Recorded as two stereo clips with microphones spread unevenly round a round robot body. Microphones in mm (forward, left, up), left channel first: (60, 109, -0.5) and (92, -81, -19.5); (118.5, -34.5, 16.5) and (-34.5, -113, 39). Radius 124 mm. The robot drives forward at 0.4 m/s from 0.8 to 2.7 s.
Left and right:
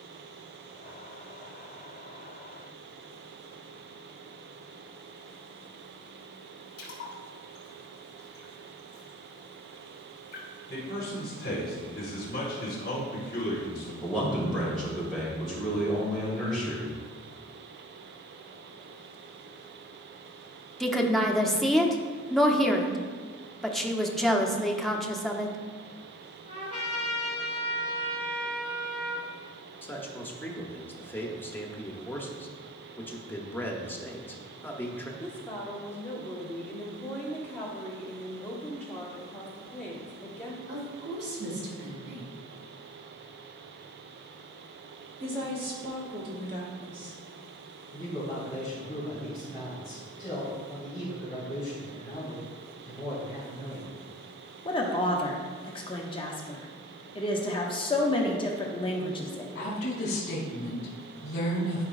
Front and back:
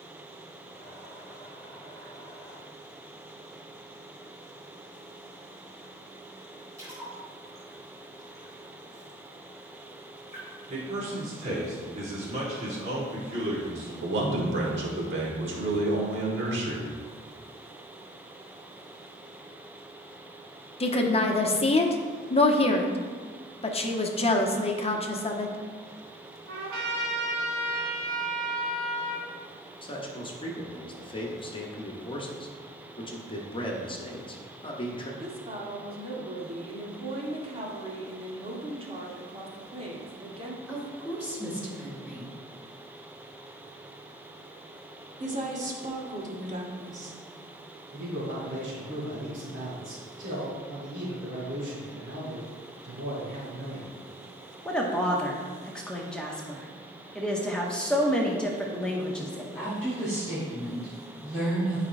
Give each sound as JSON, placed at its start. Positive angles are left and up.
{"t": 6.8, "sound": "a splash", "azimuth_deg": 130, "distance_m": 2.5}
{"t": 10.7, "sound": "a man speaking", "azimuth_deg": 150, "distance_m": 2.0}
{"t": 14.0, "sound": "a man speaking", "azimuth_deg": -170, "distance_m": 1.6}
{"t": 20.8, "sound": "a woman speaking", "azimuth_deg": 5, "distance_m": 0.9}
{"t": 26.5, "sound": "a trumpet", "azimuth_deg": -150, "distance_m": 2.0}
{"t": 29.8, "sound": "a man speaking", "azimuth_deg": 20, "distance_m": 1.1}
{"t": 35.2, "sound": "a woman speaking", "azimuth_deg": -175, "distance_m": 1.3}
{"t": 40.7, "sound": "a woman speaking", "azimuth_deg": -70, "distance_m": 2.5}
{"t": 45.2, "sound": "a woman speaking", "azimuth_deg": -110, "distance_m": 1.9}
{"t": 47.9, "sound": "a man speaking", "azimuth_deg": -175, "distance_m": 2.5}
{"t": 54.6, "sound": "a woman speaking", "azimuth_deg": 80, "distance_m": 0.9}
{"t": 59.5, "sound": "a woman speaking", "azimuth_deg": 115, "distance_m": 2.5}